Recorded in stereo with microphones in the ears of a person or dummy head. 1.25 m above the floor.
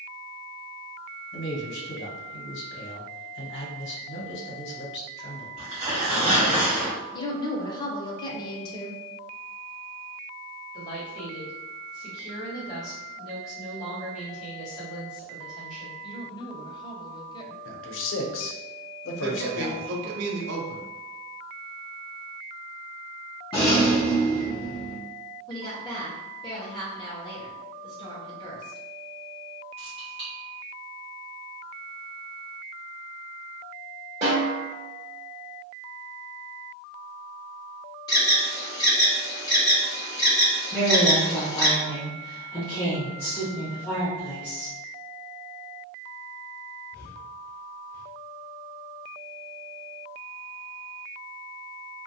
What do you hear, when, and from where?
1.3 s a man speaking: 60° left (ahead or behind), 0.8 m
5.6 s tearing paper: 35° right (ahead or behind), 1.9 m
7.1 s a woman speaking: 25° left (ahead or behind), 0.6 m
10.7 s a woman speaking: centre (ahead or behind), 1.4 m
16.0 s a woman speaking: 25° left (ahead or behind), 0.6 m
17.6 s a man speaking: 75° left (ahead or behind), 0.7 m
19.1 s a man speaking: 65° right (ahead or behind), 0.6 m
23.5 s a rattle: 25° left (ahead or behind), 1.3 m
25.5 s a woman speaking: 30° left (ahead or behind), 1.3 m
29.8 s keys jangling: 40° right (ahead or behind), 1.5 m
34.2 s a snare drum: 20° right (ahead or behind), 1.0 m
38.1 s an alarm: 25° left (ahead or behind), 1.1 m
40.7 s a woman speaking: 10° left (ahead or behind), 1.0 m
46.9 s breathing: 20° left (ahead or behind), 1.0 m